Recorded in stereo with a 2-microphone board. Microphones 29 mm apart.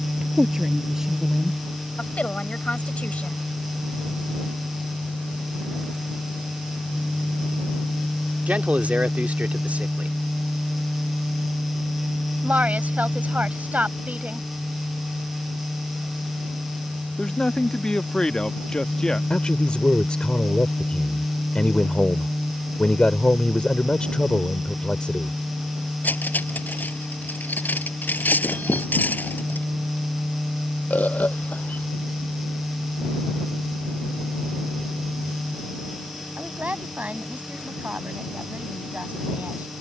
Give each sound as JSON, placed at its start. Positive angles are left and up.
{"t": 0.2, "sound": "a woman speaking", "side_deg": -20}
{"t": 2.0, "sound": "a woman speaking", "side_deg": 50}
{"t": 8.5, "sound": "a man speaking", "side_deg": -60}
{"t": 12.4, "sound": "a woman speaking", "side_deg": -60}
{"t": 17.2, "sound": "a man speaking", "side_deg": 20}
{"t": 19.3, "sound": "a man speaking", "side_deg": 35}
{"t": 26.0, "sound": "cutlery clinking", "side_deg": 85}
{"t": 30.9, "sound": "a bird", "side_deg": 65}
{"t": 36.4, "sound": "a woman speaking", "side_deg": -65}